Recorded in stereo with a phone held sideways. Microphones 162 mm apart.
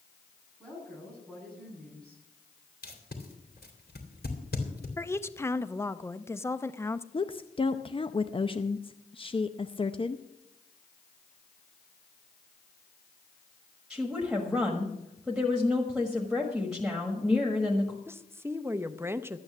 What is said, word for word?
Well, girls, what is your news? For each pound of logwood, dissolve an ounce. Looks don't count with oceans, she asserted. She would have run, but there was no place of refuge now nearer than the coast. See where your branch of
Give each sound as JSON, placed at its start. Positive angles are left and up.
{"t": 0.6, "sound": "a woman speaking", "side_deg": 5, "distance_m": 8.5}
{"t": 2.8, "sound": "tape being pulled", "side_deg": 75, "distance_m": 2.5}
{"t": 5.0, "sound": "a woman speaking", "side_deg": 15, "distance_m": 0.6}
{"t": 7.1, "sound": "a woman speaking", "side_deg": 35, "distance_m": 0.5}
{"t": 13.9, "sound": "a woman speaking", "side_deg": -5, "distance_m": 1.5}
{"t": 18.1, "sound": "a woman speaking", "side_deg": -15, "distance_m": 0.6}